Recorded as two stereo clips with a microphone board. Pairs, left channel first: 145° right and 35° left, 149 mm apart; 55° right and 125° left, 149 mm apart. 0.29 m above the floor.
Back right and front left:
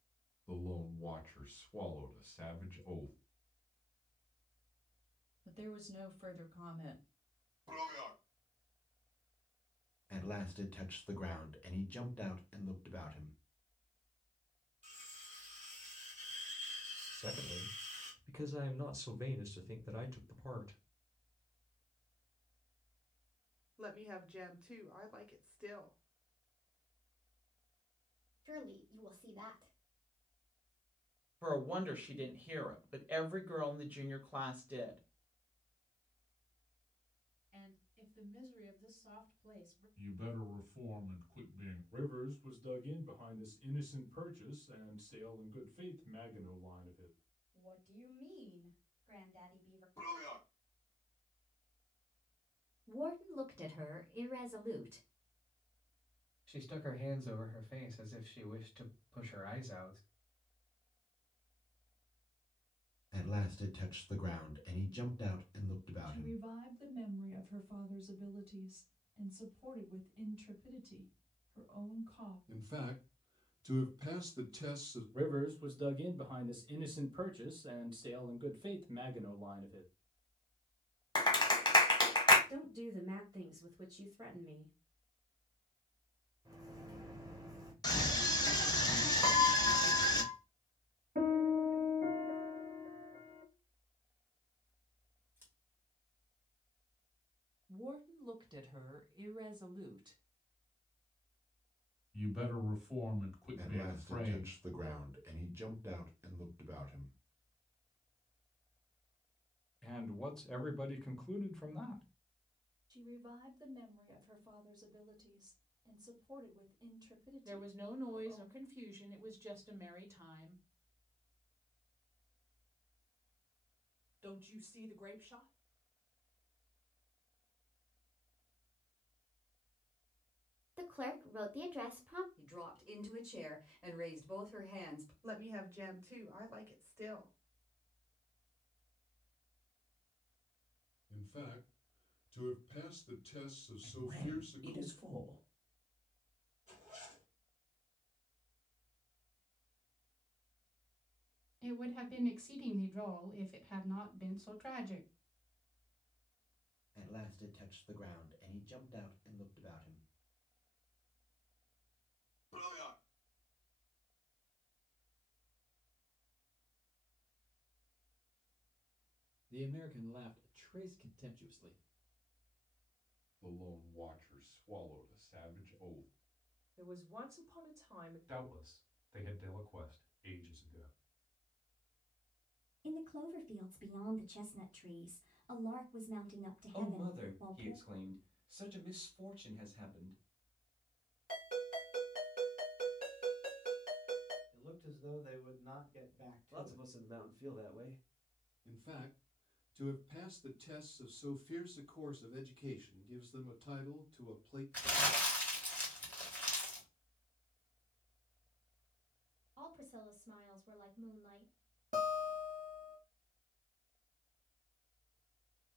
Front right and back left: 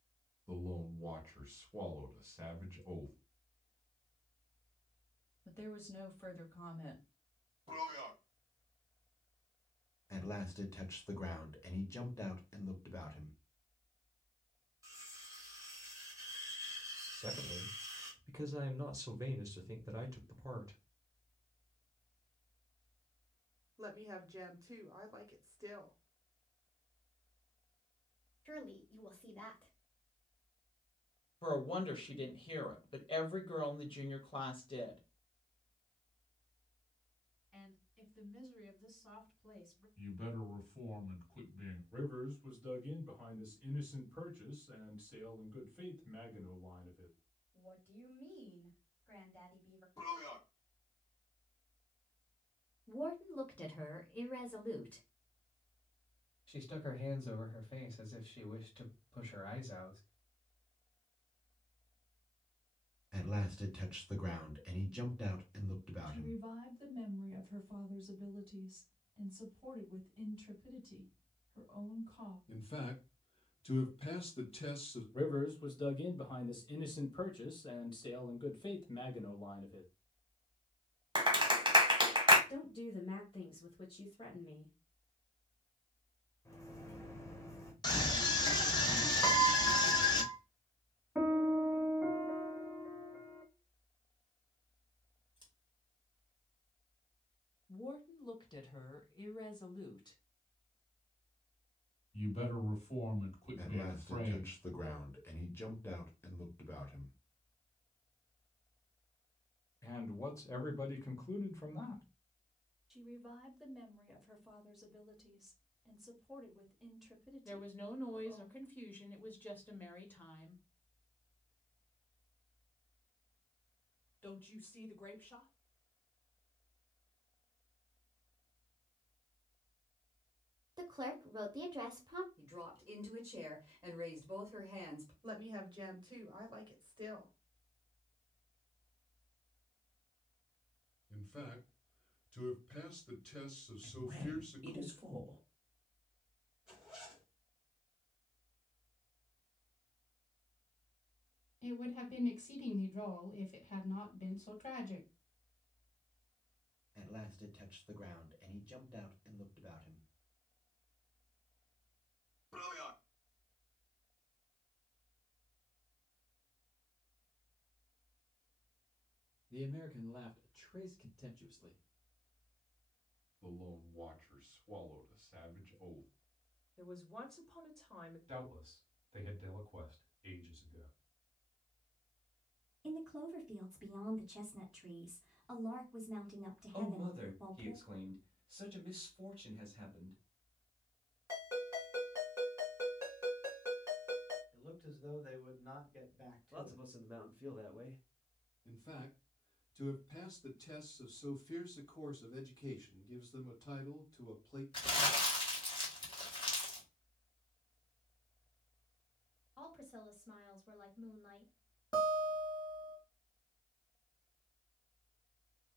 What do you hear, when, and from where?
0.5 s a man speaking: 160° left, 1.4 m
5.5 s a woman speaking: 15° left, 1.7 m
7.7 s a man speaking: 80° left, 1.8 m
10.1 s a man speaking: 85° right, 0.9 m
14.8 s cutlery clinking: 60° left, 1.2 m
17.1 s a man speaking: 80° left, 1.2 m
23.8 s a woman speaking: 105° left, 0.9 m
28.4 s a woman speaking: 15° left, 1.2 m
31.4 s a woman speaking: 40° right, 1.0 m
37.5 s a woman speaking: 35° left, 3 m
40.0 s a man speaking: 25° left, 2.5 m
41.9 s a man speaking: 45° left, 1.8 m
47.5 s a woman speaking: 15° left, 2 m
50.0 s a man speaking: 90° right, 1.4 m
52.9 s a woman speaking: straight ahead, 0.9 m
56.5 s a man speaking: 65° right, 1.3 m
63.1 s a man speaking: 155° right, 1.6 m
66.1 s a woman speaking: 75° left, 2.5 m
72.5 s a man speaking: 20° right, 1.3 m
75.1 s a man speaking: 10° right, 1.3 m
81.2 s a clap: 170° left, 0.9 m
82.5 s a woman speaking: 20° right, 1.2 m
86.5 s a microwave: 5° right, 0.9 m
87.8 s a scream: 100° right, 1.1 m
89.2 s a piano: 110° right, 0.8 m
91.2 s a piano: 40° left, 1.2 m
95.4 s scissors: 35° right, 1.6 m
97.7 s a woman speaking: 10° right, 1.2 m
102.1 s a man speaking: 50° right, 2 m
103.6 s a man speaking: 10° right, 0.9 m
109.8 s a man speaking: 65° right, 0.9 m
112.9 s a woman speaking: 35° left, 1.1 m
117.5 s a woman speaking: straight ahead, 0.9 m
124.2 s a woman speaking: 10° right, 1.1 m
130.8 s a woman speaking: 100° left, 0.9 m
132.4 s a woman speaking: 105° left, 1.5 m
135.2 s a woman speaking: 95° left, 1.3 m
141.1 s a man speaking: 135° right, 1.7 m
143.8 s a woman speaking: 65° left, 1.5 m
146.7 s a zipper: 40° left, 1.9 m
151.6 s a woman speaking: 60° right, 1.6 m
156.9 s a man speaking: 175° right, 1.2 m
162.5 s a man speaking: 140° right, 1.5 m
169.5 s a man speaking: 35° left, 1.8 m
173.4 s a man speaking: 35° left, 2.5 m
176.8 s a man speaking: 25° left, 1.1 m
178.3 s a man speaking: 85° left, 2 m
182.8 s a woman speaking: 35° left, 2 m
186.7 s a man speaking: 80° left, 2.5 m
191.3 s a ringtone: 55° left, 2.5 m
194.5 s a man speaking: 35° left, 2.5 m
196.5 s a man speaking: 55° left, 0.9 m
198.7 s a man speaking: straight ahead, 1.6 m
204.7 s crumpling: 75° right, 1.3 m
209.6 s a woman speaking: 35° left, 2.0 m
211.9 s a guitar: 5° left, 1.4 m